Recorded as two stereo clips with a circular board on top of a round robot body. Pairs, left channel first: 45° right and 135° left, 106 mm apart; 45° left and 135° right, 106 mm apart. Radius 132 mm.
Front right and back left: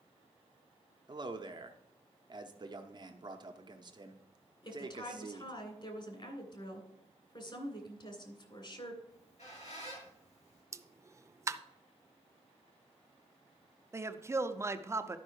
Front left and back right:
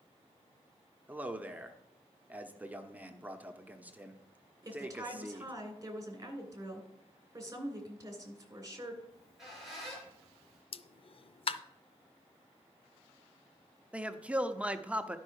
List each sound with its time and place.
1.1 s a man speaking: 155° left, 1.0 m
4.6 s a woman speaking: 80° right, 3 m
9.1 s a squeak: 50° right, 5.5 m
10.7 s a pop: 75° left, 0.5 m
13.9 s a man speaking: 160° left, 0.9 m